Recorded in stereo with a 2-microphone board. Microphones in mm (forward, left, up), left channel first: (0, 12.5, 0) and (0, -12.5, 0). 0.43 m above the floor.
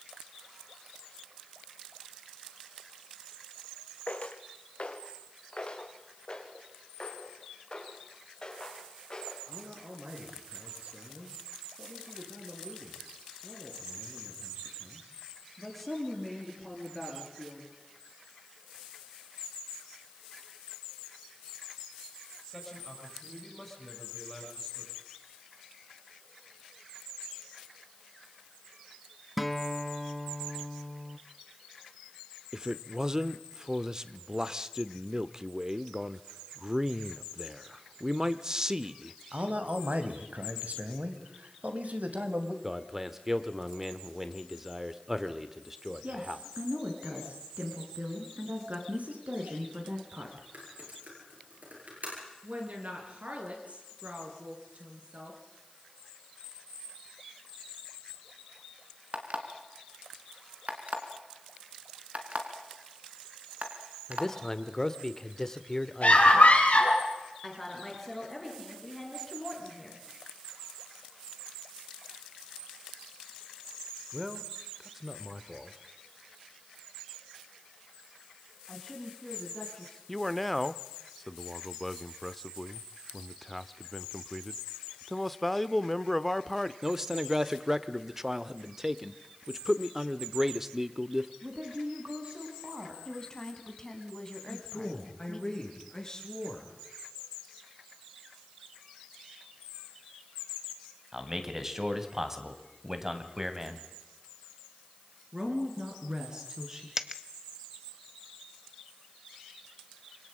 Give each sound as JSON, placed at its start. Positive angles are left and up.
{"t": 4.1, "sound": "footsteps", "side_deg": 60, "distance_m": 1.9}
{"t": 9.5, "sound": "a man speaking", "side_deg": -85, "distance_m": 6.0}
{"t": 15.6, "sound": "a woman speaking", "side_deg": 0, "distance_m": 7.0}
{"t": 22.5, "sound": "a man speaking", "side_deg": 5, "distance_m": 7.5}
{"t": 29.4, "sound": "a guitar", "side_deg": 0, "distance_m": 0.8}
{"t": 32.5, "sound": "a man speaking", "side_deg": -20, "distance_m": 0.8}
{"t": 39.3, "sound": "a man speaking", "side_deg": -65, "distance_m": 2.5}
{"t": 42.6, "sound": "a man speaking", "side_deg": -10, "distance_m": 1.4}
{"t": 46.0, "sound": "a woman speaking", "side_deg": -75, "distance_m": 5.5}
{"t": 50.5, "sound": "typing on a keyboard", "side_deg": -80, "distance_m": 10.0}
{"t": 52.4, "sound": "a woman speaking", "side_deg": -70, "distance_m": 6.0}
{"t": 59.1, "sound": "an alarm clock", "side_deg": -50, "distance_m": 2.5}
{"t": 64.1, "sound": "a man speaking", "side_deg": 20, "distance_m": 1.3}
{"t": 66.0, "sound": "a scream", "side_deg": 65, "distance_m": 4.5}
{"t": 67.4, "sound": "a woman speaking", "side_deg": 10, "distance_m": 7.5}
{"t": 74.1, "sound": "a man speaking", "side_deg": -10, "distance_m": 1.4}
{"t": 78.7, "sound": "a woman speaking", "side_deg": 10, "distance_m": 3.5}
{"t": 80.1, "sound": "a man speaking", "side_deg": 10, "distance_m": 0.8}
{"t": 86.8, "sound": "a man speaking", "side_deg": -15, "distance_m": 1.0}
{"t": 91.4, "sound": "a woman speaking", "side_deg": -60, "distance_m": 3.5}
{"t": 93.0, "sound": "a woman speaking", "side_deg": 20, "distance_m": 3.5}
{"t": 94.5, "sound": "a man speaking", "side_deg": 30, "distance_m": 6.0}
{"t": 101.1, "sound": "a man speaking", "side_deg": -10, "distance_m": 2.5}
{"t": 105.3, "sound": "a woman speaking", "side_deg": -25, "distance_m": 5.0}
{"t": 107.0, "sound": "a dropped coin", "side_deg": -20, "distance_m": 0.9}